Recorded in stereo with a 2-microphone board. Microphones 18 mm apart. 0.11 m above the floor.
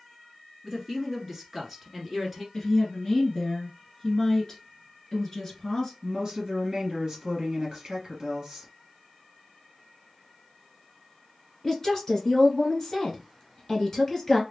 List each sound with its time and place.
0.6 s a man speaking: 10° right (ahead or behind), 1.1 m
2.5 s a woman speaking: 25° left (ahead or behind), 1.2 m
6.0 s a woman speaking: 35° right (ahead or behind), 2 m
11.6 s a woman speaking: 20° left (ahead or behind), 1.5 m